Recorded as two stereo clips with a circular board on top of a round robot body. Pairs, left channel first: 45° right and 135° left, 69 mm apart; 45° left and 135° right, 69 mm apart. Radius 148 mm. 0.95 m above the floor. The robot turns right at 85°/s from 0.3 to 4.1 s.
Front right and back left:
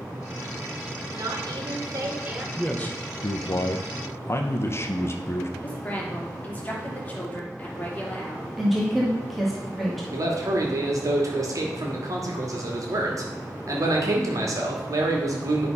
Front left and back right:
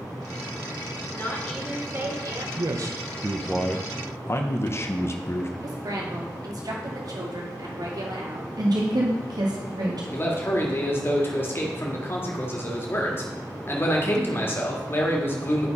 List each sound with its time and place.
1.1 s a woman speaking: 100° left, 2 m; by 2.5 s 145° right, 2 m
2.6 s a man speaking: 130° right, 0.8 m; by 5.5 s straight ahead, 0.8 m
5.6 s a woman speaking: 110° right, 2.5 m
8.6 s a woman speaking: 135° right, 1.9 m
10.1 s a man speaking: 100° left, 2 m